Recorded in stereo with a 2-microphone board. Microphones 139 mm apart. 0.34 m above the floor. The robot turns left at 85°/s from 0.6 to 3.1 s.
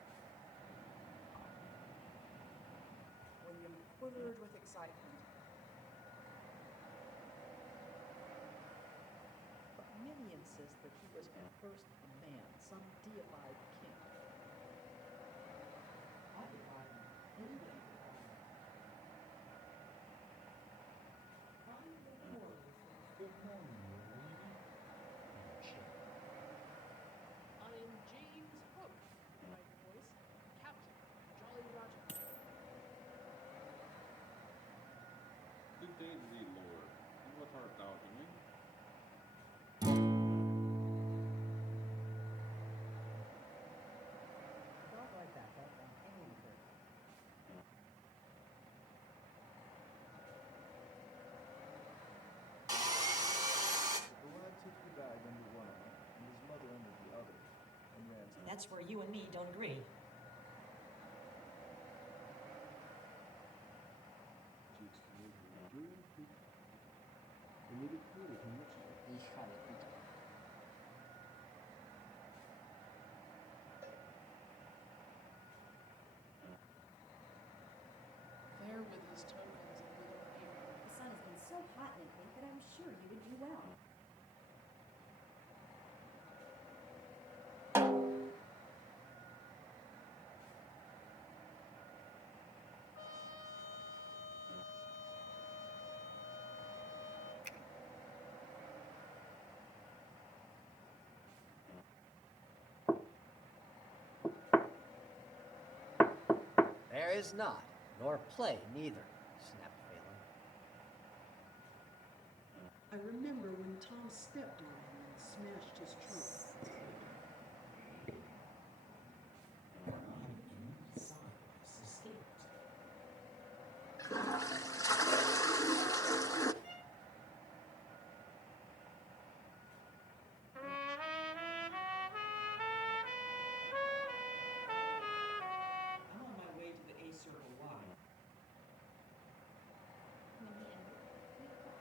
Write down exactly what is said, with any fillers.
William quivered with excitement. But many insist that he was at first a man, some deified king. Good morning, lady. I am James Hook, right voice, Captain, Jolly Roger. Good day to thee, Lord, and what art thou doing? Don't like that, that's an hanging curve. Took the bag under one arm and his mother under the other and ran to That's where you and me don't agree. There with his tokens and little hero. The sun has been so hot lately that I'm sure you would do well. There is not, nor play neither, snapped Phelan. I remember when Tom stepped on him and smashed his trunk.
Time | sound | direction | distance
1.3 | a whoosh | 15° left (ahead or behind) | 5 m
3.4 | a woman speaking | 20° left (ahead or behind) | 1.7 m
9.8 | a man speaking | centre (ahead or behind) | 1.1 m
16.3 | a man speaking | 50° right (ahead or behind) | 9.5 m
21.7 | a woman speaking | 40° right (ahead or behind) | 7.5 m
23.2 | a man speaking | 35° right (ahead or behind) | 4 m
27.6 | a woman speaking | 5° left (ahead or behind) | 2.5 m
32.1 | a dropped coin | 60° left (ahead or behind) | 1.4 m
35.8 | a man speaking | 25° left (ahead or behind) | 4 m
39.8 | a guitar | 30° right (ahead or behind) | 1.5 m
44.8 | a man speaking | 20° right (ahead or behind) | 1.8 m
52.7 | sawing | 25° right (ahead or behind) | 3 m
54.1 | a man speaking | 30° left (ahead or behind) | 1.5 m
58.5 | a man speaking | 45° right (ahead or behind) | 2 m
64.7 | a man speaking | centre (ahead or behind) | 3 m
69.0 | a man speaking | 20° left (ahead or behind) | 3 m
73.8 | a cowbell | 20° right (ahead or behind) | 2 m
78.5 | a woman speaking | 5° right (ahead or behind) | 2 m
80.8 | a woman speaking | 10° right (ahead or behind) | 6 m
87.8 | a snare drum | 20° right (ahead or behind) | 1.4 m
93.0 | a trumpet | 25° right (ahead or behind) | 2 m
97.4 | a finger snap | 50° right (ahead or behind) | 1.5 m
102.9 | knocking | 10° left (ahead or behind) | 0.5 m
106.9 | a man speaking | 5° left (ahead or behind) | 1.2 m
112.9 | a woman speaking | 5° right (ahead or behind) | 4.5 m
116.1 | whispering | 60° right (ahead or behind) | 3 m
120.1 | a man speaking | 30° left (ahead or behind) | 9 m
124.0 | a toilet flushing | 20° left (ahead or behind) | 0.7 m
126.6 | a violin | 35° right (ahead or behind) | 9 m
130.6 | a trumpet | 5° right (ahead or behind) | 1.6 m
136.1 | a man speaking | 50° right (ahead or behind) | 7.5 m
140.4 | a woman speaking | 10° left (ahead or behind) | 8 m